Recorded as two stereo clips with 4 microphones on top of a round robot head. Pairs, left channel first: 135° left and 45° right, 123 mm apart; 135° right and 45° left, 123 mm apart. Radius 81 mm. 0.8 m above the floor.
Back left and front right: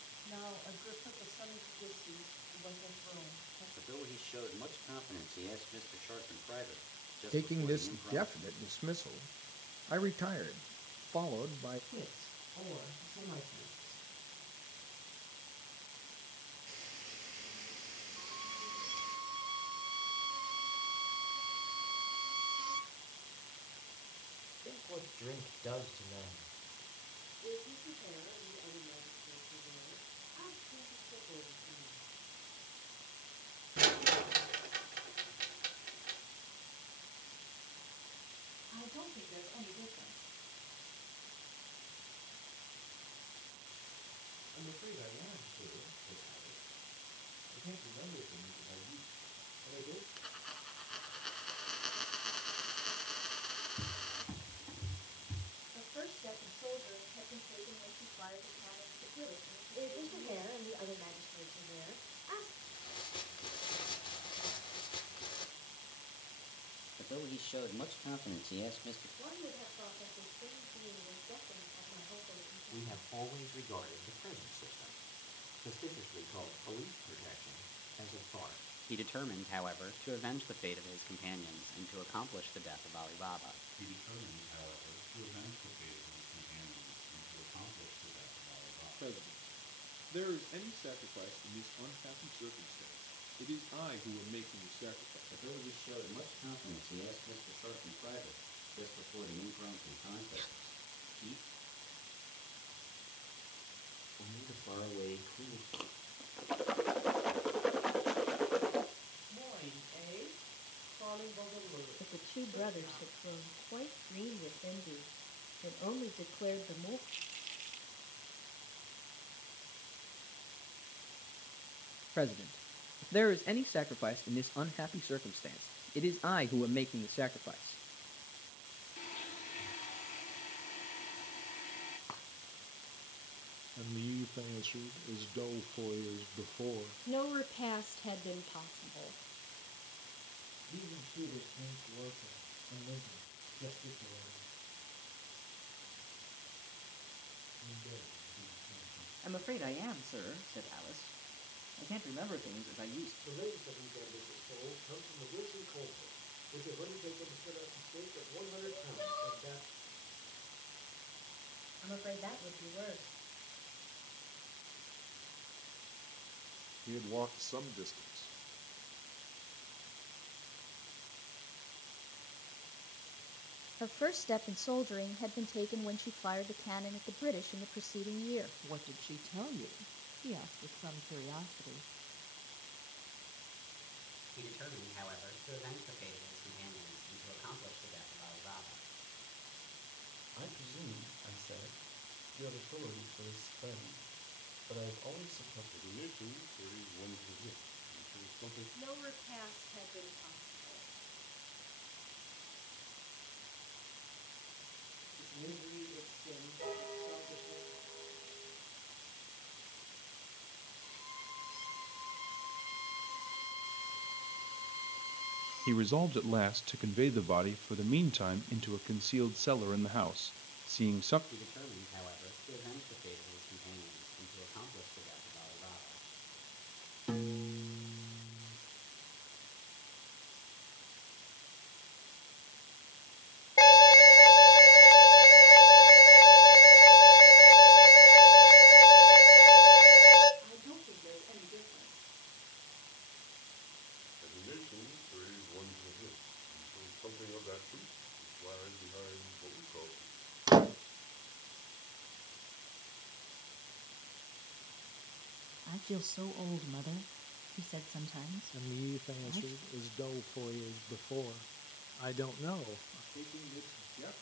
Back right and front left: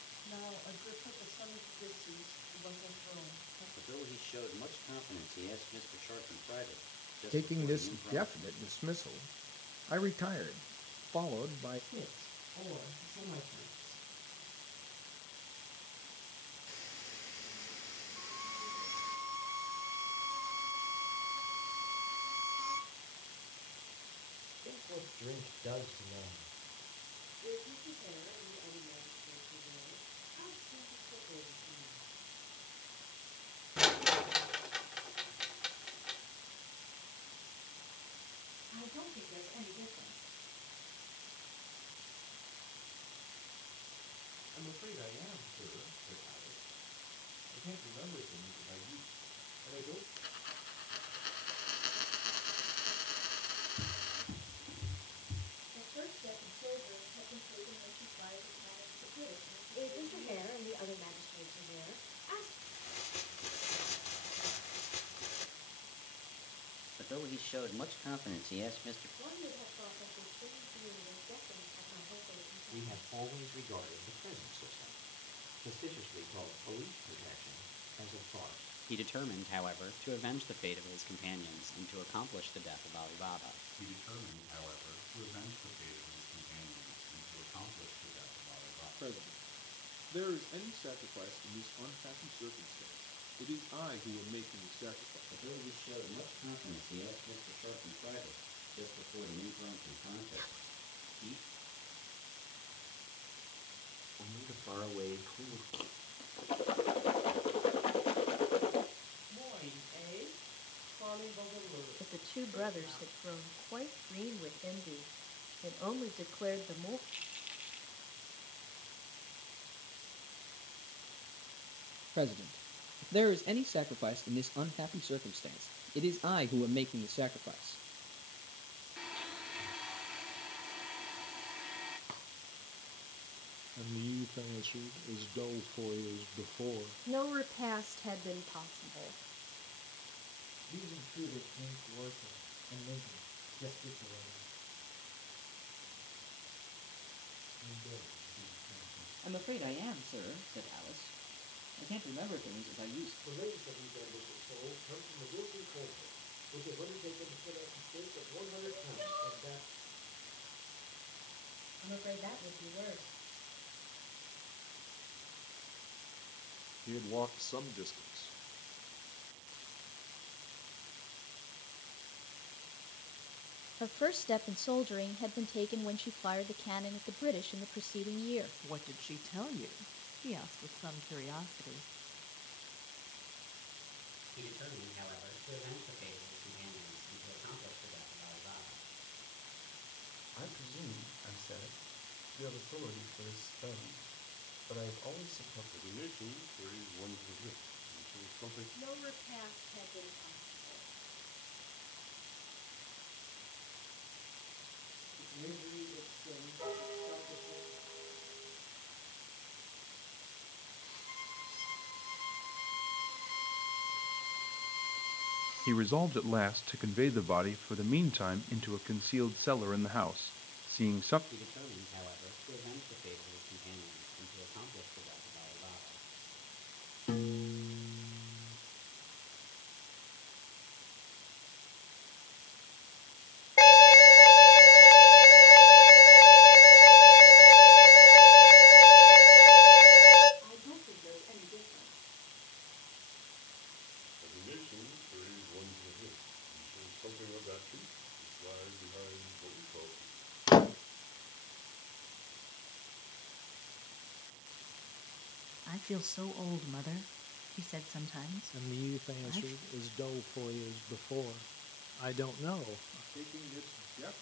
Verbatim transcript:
Now, Agrippa, the son of Ulysses, was at Rome. But though he showed much confidence, he asked Mister Sharp in private. Taking this definite dismissal, I retired, followed by hits or semi-chance. Think what drink does to men. If you prepare the aromatic drink for dinner, add some sugar to it. I don't think there's any difference. I'm afraid I am, sir, said Alice. I can't remember things as I used, and I don't... The first step in service had been taken when she tried to comment the situation. If Mister Hare and the other magistrates are there, ask... But though he showed much confidence, he asked Mister One would have thought that the strange being was destined to have my whole attention. We have always regarded the present system, facetiously called police protection, as a farce. He determined, however, to avenge the fate of his companions and to accomplish the death of Ali Baba. He determined, however, to avenge the fate of his companions and to accomplish the death of Ali Baba. President, if there is any sacrifice in this unhappy circumstance, it is I who am making the sacrifice. But though he showed much confidence, he asked Mister Sharp in private, just before the impromptu contest. Deep? Only the faraway cool. Moin, eh? Crawling by the lure. But the two brothers had grown quite green with envy and only declared the more... President, if there is any sacrifice in this unhappy circumstance, it is I who am making the sacrifice. And the youth answered, as dolefully as before, no repast had been possible. These intruders came towards him, and Lincoln gesticulated. I'm afraid I am, sir, said Alice. I can't remember things as I used. The latest of these ambitious souls comes from the Wilson coal pit, which have undertaken to put out a stake of one hundred pounds, no! and that... I'm afraid that would be worse. He had walked some distance. Her first step in soldiering had been taken when she fired the cannon at the British in the preceding year. What did she tell you? He asked with some curiosity. He determined, however, to avenge the fate of his companions and to accomplish the death of Ali Baba. I presume, I said, you have authority for this firing, but I have always supposed... The nation carries one's legit until something... No repast had been possible. Its misery, its sin, its selfishness... He resolved at last to convey the body for the meantime into a concealed cellar in the house, seeing some... He determined, however, to avenge the fate of his companions and to accomplish the death of Ali Baba. I don't think there's any difference. Every nation carries one's legit until something of that truth lies behind what we call truth. I feel so old, Mother, he said sometimes. And the youth answered as dolefully as before, I don't know. Taking this death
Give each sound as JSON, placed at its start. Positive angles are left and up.
{"t": 0.2, "sound": "a woman speaking", "azimuth_deg": -120, "distance_m": 4.5}
{"t": 3.8, "sound": "a man speaking", "azimuth_deg": -125, "distance_m": 2.5}
{"t": 7.3, "sound": "a man speaking", "azimuth_deg": -5, "distance_m": 0.7}
{"t": 11.9, "sound": "a woman speaking", "azimuth_deg": 0, "distance_m": 9.0}
{"t": 16.7, "sound": "frying", "azimuth_deg": -70, "distance_m": 5.0}
{"t": 18.2, "sound": "a violin", "azimuth_deg": -15, "distance_m": 0.5}
{"t": 24.6, "sound": "a man speaking", "azimuth_deg": 50, "distance_m": 4.0}
{"t": 27.4, "sound": "a woman speaking", "azimuth_deg": 15, "distance_m": 10.0}
{"t": 33.8, "sound": "a rattle", "azimuth_deg": -45, "distance_m": 1.4}
{"t": 38.7, "sound": "a woman speaking", "azimuth_deg": 5, "distance_m": 7.5}
{"t": 44.5, "sound": "a man speaking", "azimuth_deg": -25, "distance_m": 6.0}
{"t": 50.2, "sound": "a dropped coin", "azimuth_deg": -135, "distance_m": 1.6}
{"t": 53.8, "sound": "a cupboard door", "azimuth_deg": 40, "distance_m": 3.5}
{"t": 55.7, "sound": "a woman speaking", "azimuth_deg": 40, "distance_m": 7.5}
{"t": 59.8, "sound": "a woman speaking", "azimuth_deg": -105, "distance_m": 4.5}
{"t": 62.6, "sound": "tearing paper", "azimuth_deg": -170, "distance_m": 1.7}
{"t": 67.0, "sound": "a man speaking", "azimuth_deg": 145, "distance_m": 1.4}
{"t": 69.2, "sound": "a woman speaking", "azimuth_deg": 10, "distance_m": 4.5}
{"t": 72.7, "sound": "a man speaking", "azimuth_deg": 70, "distance_m": 2.5}
{"t": 78.9, "sound": "a man speaking", "azimuth_deg": -150, "distance_m": 0.9}
{"t": 83.8, "sound": "a man speaking", "azimuth_deg": -65, "distance_m": 7.5}
{"t": 89.0, "sound": "a man speaking", "azimuth_deg": -10, "distance_m": 1.3}
{"t": 95.3, "sound": "a man speaking", "azimuth_deg": 10, "distance_m": 10.0}
{"t": 100.3, "sound": "whispering", "azimuth_deg": -25, "distance_m": 1.1}
{"t": 104.2, "sound": "a man speaking", "azimuth_deg": 115, "distance_m": 2.5}
{"t": 105.7, "sound": "a whoosh", "azimuth_deg": -130, "distance_m": 1.4}
{"t": 109.3, "sound": "a woman speaking", "azimuth_deg": 0, "distance_m": 4.5}
{"t": 112.0, "sound": "a woman speaking", "azimuth_deg": 125, "distance_m": 1.5}
{"t": 117.1, "sound": "keys jangling", "azimuth_deg": -35, "distance_m": 0.9}
{"t": 122.2, "sound": "a man speaking", "azimuth_deg": 65, "distance_m": 0.5}
{"t": 129.0, "sound": "a blender", "azimuth_deg": 125, "distance_m": 1.8}
{"t": 132.1, "sound": "a chime", "azimuth_deg": 70, "distance_m": 2.5}
{"t": 133.8, "sound": "a man speaking", "azimuth_deg": 0, "distance_m": 0.8}
{"t": 137.1, "sound": "a woman speaking", "azimuth_deg": 100, "distance_m": 0.9}
{"t": 140.7, "sound": "a man speaking", "azimuth_deg": -70, "distance_m": 7.0}
{"t": 147.6, "sound": "a man speaking", "azimuth_deg": -15, "distance_m": 4.5}
{"t": 149.2, "sound": "a man speaking", "azimuth_deg": 20, "distance_m": 1.7}
{"t": 153.2, "sound": "a man speaking", "azimuth_deg": 10, "distance_m": 3.5}
{"t": 158.6, "sound": "crying", "azimuth_deg": 75, "distance_m": 3.0}
{"t": 161.8, "sound": "a woman speaking", "azimuth_deg": 30, "distance_m": 5.0}
{"t": 166.9, "sound": "a man speaking", "azimuth_deg": -95, "distance_m": 1.1}
{"t": 173.8, "sound": "a woman speaking", "azimuth_deg": -170, "distance_m": 0.7}
{"t": 178.6, "sound": "a woman speaking", "azimuth_deg": -55, "distance_m": 0.7}
{"t": 184.4, "sound": "a man speaking", "azimuth_deg": 55, "distance_m": 8.5}
{"t": 190.3, "sound": "a man speaking", "azimuth_deg": -85, "distance_m": 3.0}
{"t": 195.7, "sound": "a man speaking", "azimuth_deg": 155, "distance_m": 1.8}
{"t": 198.8, "sound": "a woman speaking", "azimuth_deg": -135, "distance_m": 2.5}
{"t": 205.2, "sound": "a man speaking", "azimuth_deg": -5, "distance_m": 9.0}
{"t": 206.6, "sound": "a piano", "azimuth_deg": -20, "distance_m": 4.5}
{"t": 210.8, "sound": "a violin", "azimuth_deg": 175, "distance_m": 2.5}
{"t": 215.7, "sound": "a man speaking", "azimuth_deg": -30, "distance_m": 0.5}
{"t": 221.3, "sound": "a man speaking", "azimuth_deg": 80, "distance_m": 2.0}
{"t": 227.1, "sound": "a piano", "azimuth_deg": -130, "distance_m": 0.5}
{"t": 233.6, "sound": "an alarm", "azimuth_deg": 180, "distance_m": 0.7}
{"t": 240.4, "sound": "a woman speaking", "azimuth_deg": -80, "distance_m": 3.0}
{"t": 244.2, "sound": "a man speaking", "azimuth_deg": 70, "distance_m": 4.0}
{"t": 250.5, "sound": "a door slam", "azimuth_deg": -90, "distance_m": 0.6}
{"t": 255.7, "sound": "a woman speaking", "azimuth_deg": -35, "distance_m": 1.0}
{"t": 258.5, "sound": "a man speaking", "azimuth_deg": 180, "distance_m": 0.5}
{"t": 263.1, "sound": "a man speaking", "azimuth_deg": 120, "distance_m": 1.7}